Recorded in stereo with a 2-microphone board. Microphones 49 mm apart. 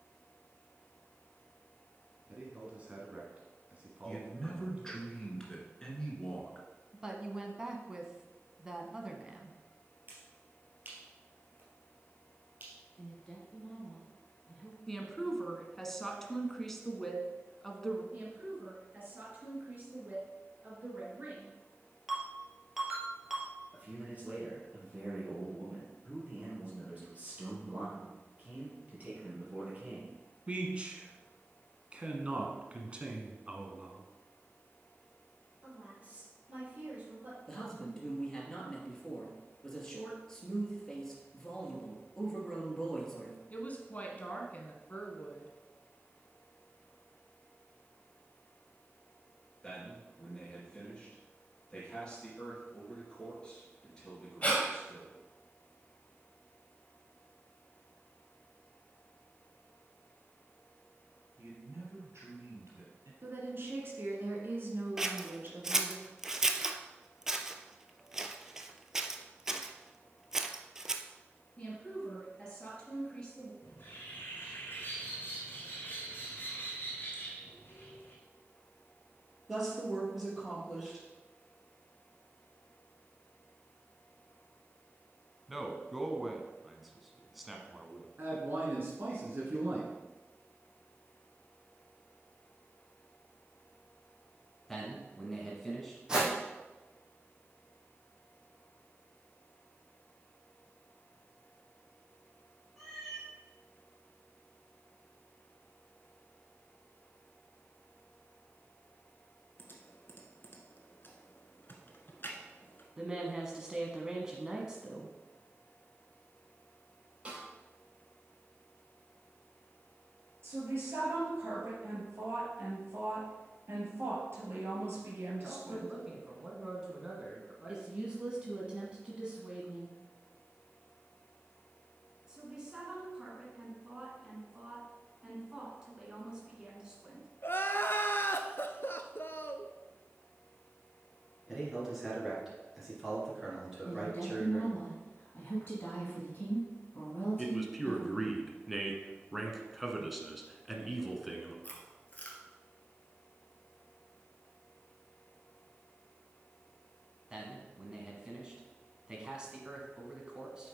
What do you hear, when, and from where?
2.3 s a man speaking: 30° right (ahead or behind), 1.2 m
4.0 s a man speaking: 15° left (ahead or behind), 2 m
6.9 s a woman speaking: 15° right (ahead or behind), 1.0 m
10.1 s a finger snap: 40° right (ahead or behind), 2.5 m
13.0 s a woman speaking: 10° left (ahead or behind), 2.5 m
14.9 s a woman speaking: 5° left (ahead or behind), 1.2 m
18.1 s a woman speaking: 40° right (ahead or behind), 3 m
22.1 s a ringtone: 5° right (ahead or behind), 1.9 m
23.7 s a man speaking: 30° right (ahead or behind), 4.5 m
30.5 s a man speaking: 25° right (ahead or behind), 1.3 m
35.6 s a woman speaking: 30° right (ahead or behind), 4 m
37.5 s a man speaking: 10° left (ahead or behind), 2.5 m
43.5 s a woman speaking: 35° left (ahead or behind), 1.3 m
49.6 s a man speaking: 20° left (ahead or behind), 3 m
54.4 s breathing: 25° left (ahead or behind), 2.5 m
61.4 s a man speaking: 70° right (ahead or behind), 3 m
63.2 s a woman speaking: 50° right (ahead or behind), 1.7 m
65.0 s scissors: 10° right (ahead or behind), 0.7 m
71.6 s a woman speaking: 20° left (ahead or behind), 3.5 m
73.6 s a bird: 45° left (ahead or behind), 2.0 m
79.5 s a woman speaking: 5° right (ahead or behind), 4 m
85.5 s a man speaking: 5° right (ahead or behind), 1.1 m
88.2 s a man speaking: 45° right (ahead or behind), 1.6 m
94.7 s a man speaking: 5° left (ahead or behind), 1.3 m
96.1 s a whoosh: 15° right (ahead or behind), 2.5 m
102.8 s a cat meowing: 5° left (ahead or behind), 2.5 m
109.6 s typing on a keyboard: 50° left (ahead or behind), 1.2 m
113.0 s a woman speaking: 15° right (ahead or behind), 1.1 m
117.2 s a snare drum: 25° right (ahead or behind), 4 m
120.4 s a woman speaking: 55° right (ahead or behind), 3 m
125.4 s a man speaking: 15° right (ahead or behind), 1.6 m
127.7 s a woman speaking: 20° right (ahead or behind), 1.3 m
132.3 s a woman speaking: 15° right (ahead or behind), 2 m
137.4 s crying: 50° left (ahead or behind), 0.6 m
141.5 s a man speaking: 10° right (ahead or behind), 2.5 m
143.8 s a woman speaking: 40° left (ahead or behind), 1.9 m
147.4 s a man speaking: centre (ahead or behind), 1.4 m
151.6 s chewing: 35° left (ahead or behind), 1.4 m
157.3 s a man speaking: 20° right (ahead or behind), 1.5 m